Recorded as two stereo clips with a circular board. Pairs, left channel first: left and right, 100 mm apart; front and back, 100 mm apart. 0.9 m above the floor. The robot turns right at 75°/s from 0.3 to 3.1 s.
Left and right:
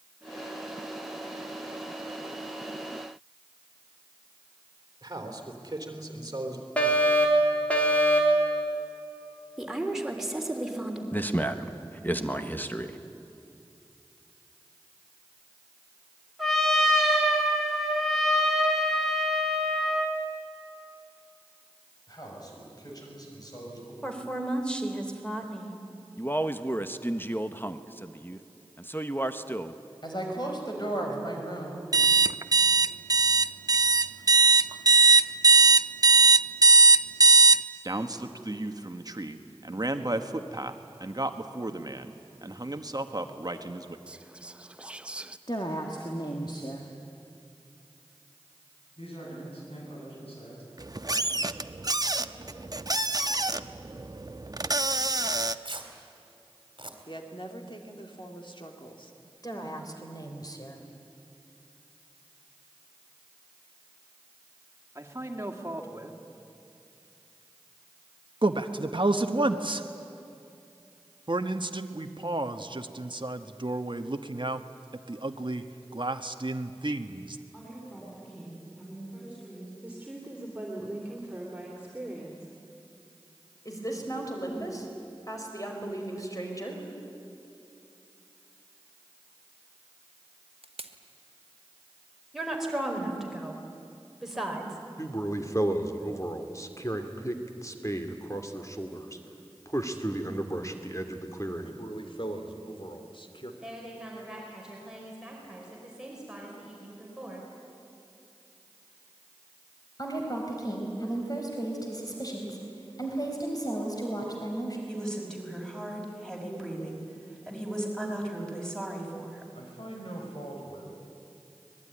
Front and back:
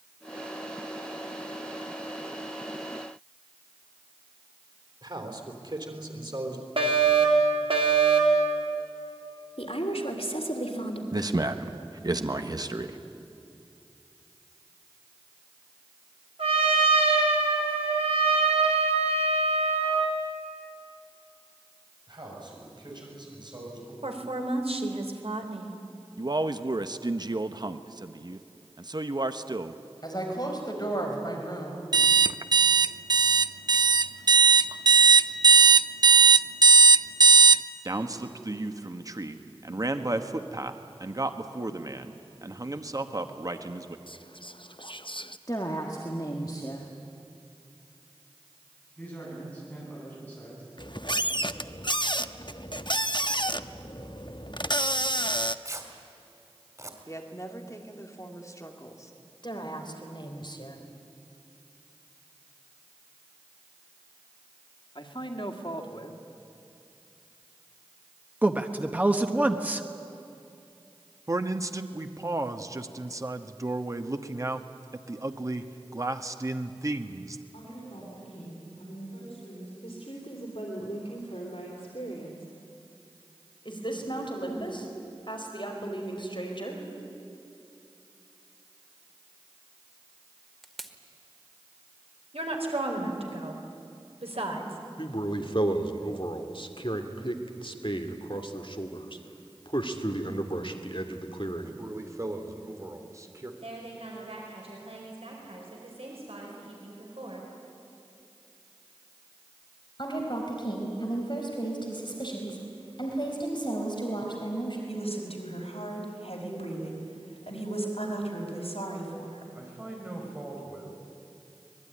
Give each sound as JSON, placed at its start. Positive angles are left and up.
{"t": 5.0, "sound": "a man speaking", "azimuth_deg": -140, "distance_m": 3.5}
{"t": 6.8, "sound": "a fire alarm", "azimuth_deg": 165, "distance_m": 4.0}
{"t": 9.6, "sound": "a woman speaking", "azimuth_deg": -5, "distance_m": 3.5}
{"t": 11.1, "sound": "a man speaking", "azimuth_deg": 155, "distance_m": 1.3}
{"t": 16.4, "sound": "a trumpet", "azimuth_deg": 180, "distance_m": 3.5}
{"t": 22.1, "sound": "a man speaking", "azimuth_deg": 140, "distance_m": 6.5}
{"t": 24.0, "sound": "a woman speaking", "azimuth_deg": 170, "distance_m": 3.0}
{"t": 26.2, "sound": "a man speaking", "azimuth_deg": 155, "distance_m": 1.0}
{"t": 30.0, "sound": "a woman speaking", "azimuth_deg": 45, "distance_m": 5.0}
{"t": 31.9, "sound": "an alarm clock", "azimuth_deg": -140, "distance_m": 0.6}
{"t": 37.9, "sound": "a man speaking", "azimuth_deg": -135, "distance_m": 1.4}
{"t": 44.1, "sound": "whispering", "azimuth_deg": -15, "distance_m": 0.6}
{"t": 45.5, "sound": "a woman speaking", "azimuth_deg": 50, "distance_m": 1.9}
{"t": 49.0, "sound": "a man speaking", "azimuth_deg": 75, "distance_m": 9.0}
{"t": 50.8, "sound": "a squeak", "azimuth_deg": -40, "distance_m": 0.7}
{"t": 55.6, "sound": "tearing paper", "azimuth_deg": -125, "distance_m": 3.0}
{"t": 57.1, "sound": "a woman speaking", "azimuth_deg": 55, "distance_m": 2.5}
{"t": 59.4, "sound": "a woman speaking", "azimuth_deg": 40, "distance_m": 3.5}
{"t": 65.0, "sound": "a man speaking", "azimuth_deg": -30, "distance_m": 2.0}
{"t": 68.4, "sound": "a man speaking", "azimuth_deg": -110, "distance_m": 1.1}
{"t": 71.3, "sound": "a man speaking", "azimuth_deg": -125, "distance_m": 1.1}
{"t": 77.5, "sound": "a woman speaking", "azimuth_deg": 5, "distance_m": 6.5}
{"t": 79.8, "sound": "a woman speaking", "azimuth_deg": -15, "distance_m": 3.0}
{"t": 83.7, "sound": "a woman speaking", "azimuth_deg": 35, "distance_m": 4.5}
{"t": 90.6, "sound": "a pop", "azimuth_deg": -90, "distance_m": 1.5}
{"t": 92.3, "sound": "a woman speaking", "azimuth_deg": -175, "distance_m": 4.0}
{"t": 95.0, "sound": "a man speaking", "azimuth_deg": 30, "distance_m": 2.0}
{"t": 101.6, "sound": "a man speaking", "azimuth_deg": 120, "distance_m": 2.5}
{"t": 103.6, "sound": "a woman speaking", "azimuth_deg": -175, "distance_m": 5.0}
{"t": 110.0, "sound": "a woman speaking", "azimuth_deg": 40, "distance_m": 4.0}
{"t": 114.9, "sound": "a woman speaking", "azimuth_deg": 5, "distance_m": 5.0}
{"t": 119.5, "sound": "a man speaking", "azimuth_deg": 105, "distance_m": 4.0}